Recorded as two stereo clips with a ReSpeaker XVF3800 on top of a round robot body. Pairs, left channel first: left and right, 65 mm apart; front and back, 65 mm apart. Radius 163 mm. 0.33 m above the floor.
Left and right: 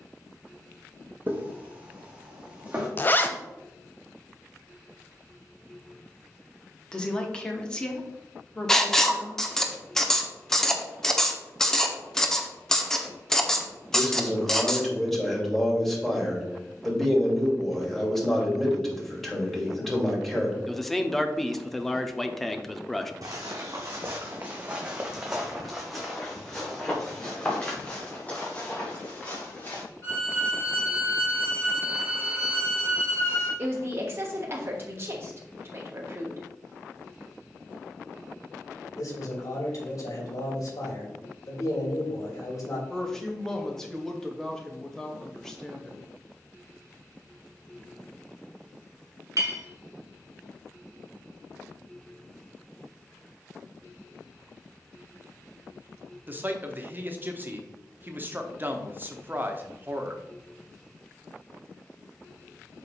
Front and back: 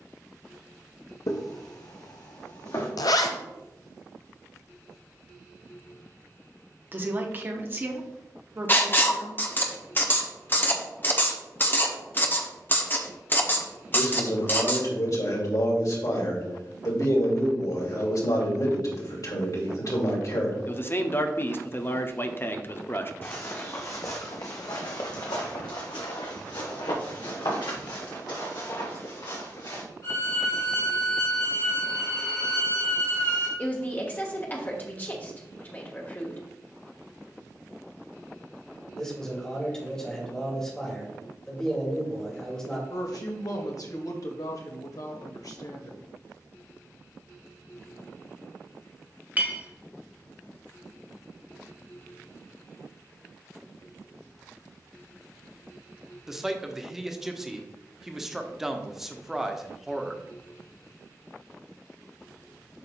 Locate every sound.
1.3 s footsteps: 30° right, 1.2 m; by 2.9 s 20° right, 2 m
3.0 s a zipper: 30° left, 0.5 m
6.9 s a woman speaking: 155° left, 1.5 m
8.7 s writing: 15° left, 1.2 m
13.9 s a man speaking: 5° left, 3 m
20.7 s a man speaking: 5° left, 1.0 m
23.2 s footsteps: 55° right, 1.4 m; by 29.8 s 30° left, 3.5 m
30.0 s a violin: 35° left, 4 m
33.6 s a woman speaking: 50° right, 1.4 m
39.0 s a man speaking: 80° left, 3 m
42.9 s a woman speaking: 10° left, 1.8 m
49.4 s a clink: 115° right, 1.5 m
56.3 s a man speaking: 100° right, 1.1 m